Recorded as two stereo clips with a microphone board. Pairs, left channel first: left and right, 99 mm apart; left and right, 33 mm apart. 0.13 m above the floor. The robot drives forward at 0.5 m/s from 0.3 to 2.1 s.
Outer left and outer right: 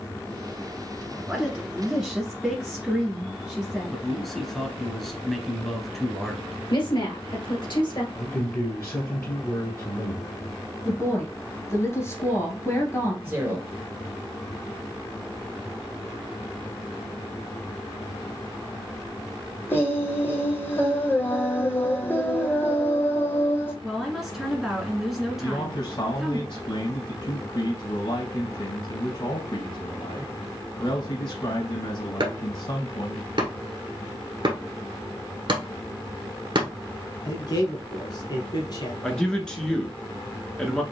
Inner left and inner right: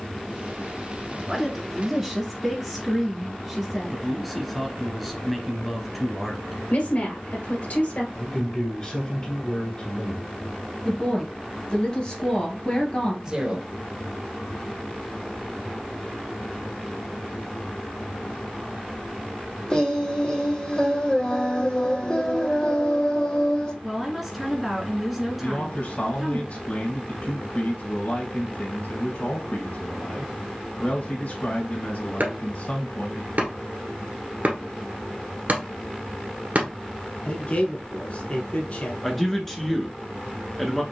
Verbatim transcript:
"What a delicious big screen," she said. But Lucy thought he was making love too hard. Miss Mapp had put the two spell... I can do seventy words a minute. The boy, the little squaw, where gone? Zero. Well, I must turn about and lose no time. The author solemnly explained that the two creeds were alike in things in which all creeds are alike, or else he described them as alike in some point of view. I gave, of course, a good check. I give it to you. And what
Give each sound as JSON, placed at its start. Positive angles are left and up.
{"t": 1.3, "sound": "a woman speaking", "side_deg": -10, "distance_m": 1.3}
{"t": 3.9, "sound": "a man speaking", "side_deg": 0, "distance_m": 1.2}
{"t": 6.7, "sound": "a woman speaking", "side_deg": 50, "distance_m": 2.5}
{"t": 8.2, "sound": "a man speaking", "side_deg": 35, "distance_m": 1.4}
{"t": 10.8, "sound": "a woman speaking", "side_deg": 25, "distance_m": 1.9}
{"t": 13.2, "sound": "a man speaking", "side_deg": -25, "distance_m": 2.5}
{"t": 19.7, "sound": "singing", "side_deg": 20, "distance_m": 1.4}
{"t": 23.8, "sound": "a woman speaking", "side_deg": -5, "distance_m": 1.7}
{"t": 25.4, "sound": "a man speaking", "side_deg": 55, "distance_m": 3.0}
{"t": 32.2, "sound": "chopping", "side_deg": -55, "distance_m": 1.5}
{"t": 37.2, "sound": "a man speaking", "side_deg": 50, "distance_m": 2.5}
{"t": 39.0, "sound": "a man speaking", "side_deg": 5, "distance_m": 1.4}